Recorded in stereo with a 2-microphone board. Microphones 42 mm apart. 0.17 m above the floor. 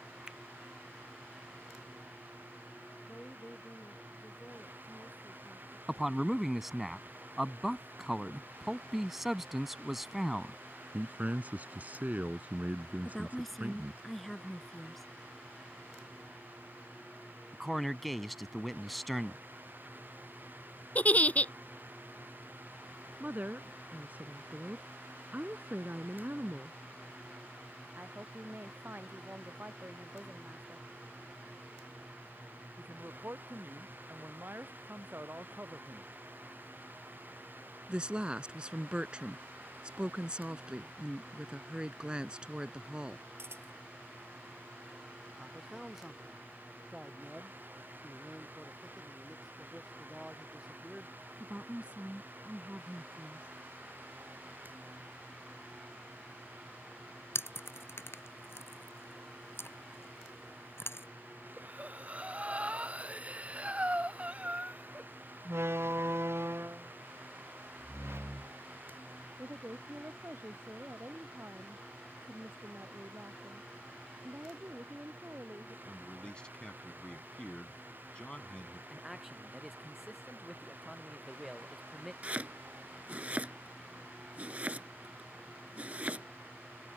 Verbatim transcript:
Upon removing the snap, a buff-colored, pulpy substance was found. Saint Francis de Sales, who made Vincent's About my son, I have no fears. The coroner gazed at the witness sternly. Mother, I said afterward, I'm afraid I am an animal. I hope you may find you won the viper in your bosom, master. You can report to me, and when Myers comes out, I'll cover him. This last was from Bertram, spoken softly and with a hurried glance toward the hall. Papa found something, cried Ned. He ran toward a thicket in the midst of which the dog had disappeared. About my son, I have no fears. With a great deal of pleasure, sir, at any time, said Mister Knightley, laughing. And I agree with you entirely. When the released captive reappeared, John had... An action that is consistent with the autonomy of the will is permitted...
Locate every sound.
0.3 s a finger snap: 15° right (ahead or behind)
3.1 s a woman speaking: 55° left (ahead or behind)
5.9 s a man speaking: 5° right (ahead or behind)
10.9 s a man speaking: 40° right (ahead or behind)
13.0 s a woman speaking: 5° left (ahead or behind)
17.5 s a man speaking: centre (ahead or behind)
20.9 s a giggle: 40° left (ahead or behind)
23.2 s a woman speaking: 40° right (ahead or behind)
27.9 s a woman speaking: 50° right (ahead or behind)
32.8 s a man speaking: 55° right (ahead or behind)
37.9 s a woman speaking: 25° right (ahead or behind)
43.4 s a camera shutter: 70° right (ahead or behind)
45.4 s a man speaking: 10° right (ahead or behind)
51.4 s a woman speaking: 30° right (ahead or behind)
57.4 s chewing: 75° left (ahead or behind)
61.6 s breathing: 30° right (ahead or behind)
65.5 s a door slam: 70° right (ahead or behind)
69.4 s a woman speaking: 55° right (ahead or behind)
75.8 s a man speaking: 25° left (ahead or behind)
78.9 s a man speaking: 5° right (ahead or behind)
82.2 s chopping: 35° right (ahead or behind)